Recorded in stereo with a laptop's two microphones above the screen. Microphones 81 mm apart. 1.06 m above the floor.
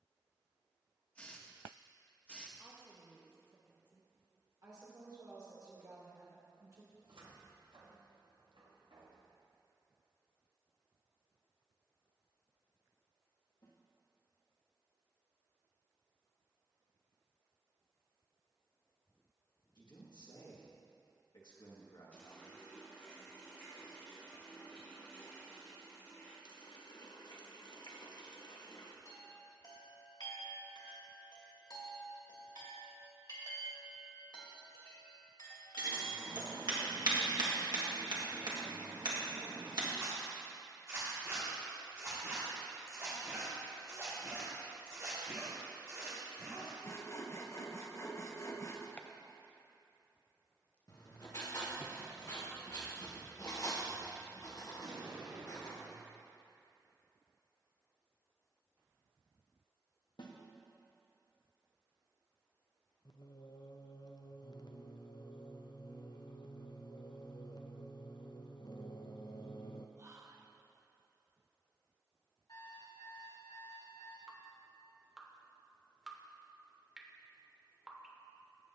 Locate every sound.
1.1 s a hiss: 15° left (ahead or behind), 1.0 m
2.6 s a woman speaking: 20° right (ahead or behind), 0.9 m
4.6 s a woman speaking: 50° right (ahead or behind), 2.5 m
6.9 s a cupboard door: 80° right, 1.3 m
13.6 s a snare drum: 65° left (ahead or behind), 2.0 m
19.8 s a man speaking: 65° left (ahead or behind), 1.6 m
22.1 s a running tap: 20° left (ahead or behind), 2.5 m
26.4 s a running tap: 70° left (ahead or behind), 0.9 m
29.1 s a chime: 55° left (ahead or behind), 2.5 m
35.8 s scissors: 70° right (ahead or behind), 1.6 m
40.0 s a zipper: 35° right (ahead or behind), 1.7 m
46.8 s sawing: 35° left (ahead or behind), 0.9 m
49.0 s chopping: 20° left (ahead or behind), 0.6 m
50.9 s writing: 50° left (ahead or behind), 1.3 m
54.7 s an explosion: 65° right (ahead or behind), 1.2 m
60.2 s a snare drum: 65° left (ahead or behind), 1.1 m
63.0 s singing: 60° left (ahead or behind), 0.5 m
70.0 s whispering: 35° right (ahead or behind), 0.6 m
72.5 s an alarm clock: 55° left (ahead or behind), 3 m
74.3 s dripping: 5° right (ahead or behind), 0.8 m